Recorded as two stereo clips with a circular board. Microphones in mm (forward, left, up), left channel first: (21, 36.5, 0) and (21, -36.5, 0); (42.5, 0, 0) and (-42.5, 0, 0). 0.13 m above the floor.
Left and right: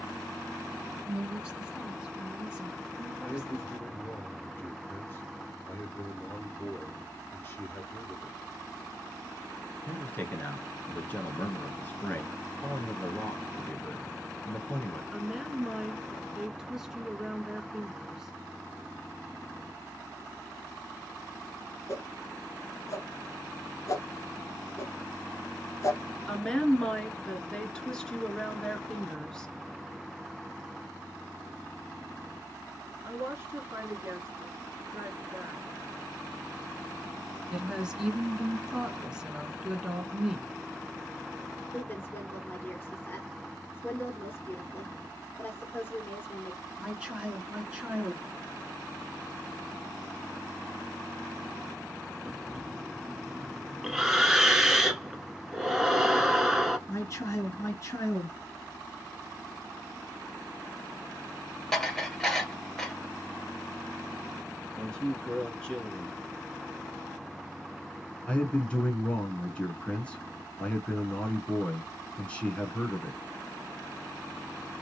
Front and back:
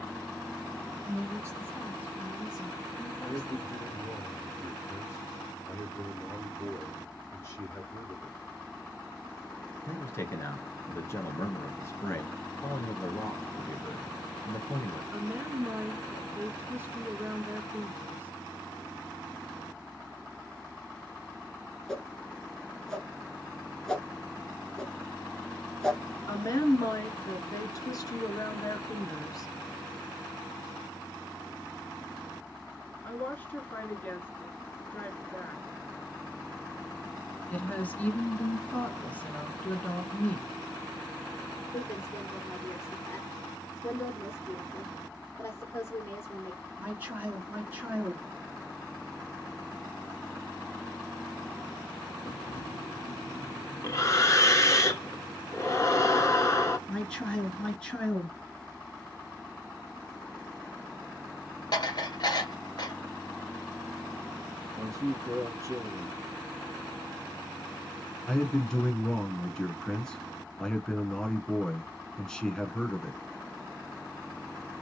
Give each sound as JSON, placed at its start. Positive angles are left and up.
{"t": 1.1, "sound": "a woman speaking", "azimuth_deg": -160, "distance_m": 2.0}
{"t": 3.2, "sound": "a man speaking", "azimuth_deg": 40, "distance_m": 2.5}
{"t": 9.8, "sound": "a man speaking", "azimuth_deg": 40, "distance_m": 1.4}
{"t": 15.1, "sound": "a woman speaking", "azimuth_deg": -165, "distance_m": 1.1}
{"t": 21.9, "sound": "a whoosh", "azimuth_deg": 80, "distance_m": 1.4}
{"t": 26.3, "sound": "a woman speaking", "azimuth_deg": 15, "distance_m": 1.4}
{"t": 33.0, "sound": "a woman speaking", "azimuth_deg": -55, "distance_m": 1.4}
{"t": 37.5, "sound": "a woman speaking", "azimuth_deg": -30, "distance_m": 1.2}
{"t": 41.7, "sound": "a woman speaking", "azimuth_deg": 45, "distance_m": 2.0}
{"t": 46.8, "sound": "a man speaking", "azimuth_deg": -140, "distance_m": 1.5}
{"t": 52.2, "sound": "breathing", "azimuth_deg": -5, "distance_m": 1.2}
{"t": 56.9, "sound": "a man speaking", "azimuth_deg": 75, "distance_m": 2.5}
{"t": 61.7, "sound": "dishes clattering", "azimuth_deg": 10, "distance_m": 1.5}
{"t": 64.8, "sound": "a man speaking", "azimuth_deg": 160, "distance_m": 1.8}
{"t": 68.3, "sound": "a man speaking", "azimuth_deg": 65, "distance_m": 1.0}